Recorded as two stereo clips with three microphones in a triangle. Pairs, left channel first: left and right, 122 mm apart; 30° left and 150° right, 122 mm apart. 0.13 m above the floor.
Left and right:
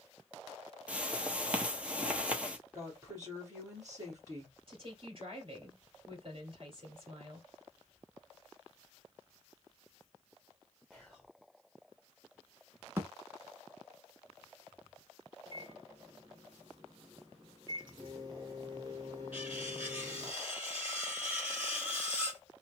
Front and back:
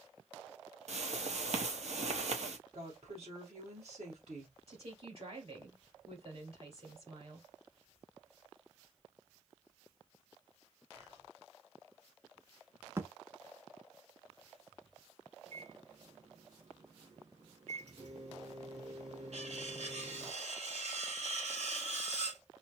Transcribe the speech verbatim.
God preserve you in safety. To take you driving, with an enticing smile.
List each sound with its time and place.
0.9 s a whoosh: 170° right, 0.7 m
2.7 s a woman speaking: 155° right, 2 m
4.7 s a woman speaking: 125° right, 2 m
10.9 s whispering: 175° left, 1.7 m
13.0 s a thud: 120° right, 0.5 m
15.4 s a microwave: 140° right, 2.0 m
19.3 s cutlery clinking: 165° right, 2.0 m